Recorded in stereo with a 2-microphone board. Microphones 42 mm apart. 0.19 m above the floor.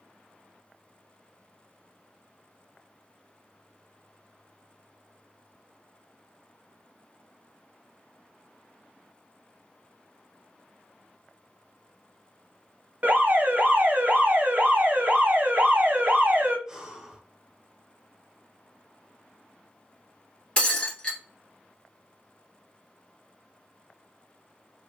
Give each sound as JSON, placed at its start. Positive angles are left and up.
{"t": 13.0, "sound": "an alarm", "side_deg": -40, "distance_m": 1.0}
{"t": 16.7, "sound": "breathing", "side_deg": -15, "distance_m": 0.7}
{"t": 20.6, "sound": "breaking glass", "side_deg": 25, "distance_m": 1.5}